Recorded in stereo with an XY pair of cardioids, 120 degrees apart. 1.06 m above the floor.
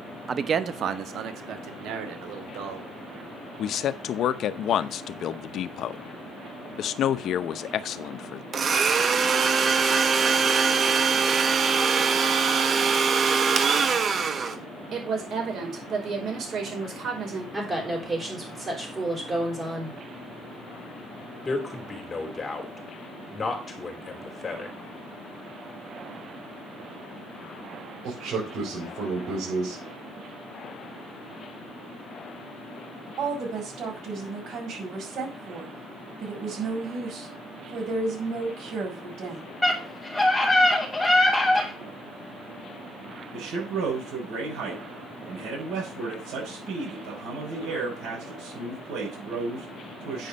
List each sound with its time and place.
0.3 s a man speaking: 30° right, 0.8 m; by 2.9 s 80° right, 3 m
3.6 s a man speaking: 60° left, 0.7 m
8.5 s a blender: 40° right, 1.3 m
14.9 s a woman speaking: 50° right, 5 m
17.5 s a woman speaking: 25° right, 4 m
21.4 s a man speaking: 25° left, 3 m
28.0 s a man speaking: 65° right, 5 m
33.2 s a woman speaking: 55° right, 5.5 m
39.6 s a scream: 5° left, 3 m
43.3 s a man speaking: 70° right, 6.5 m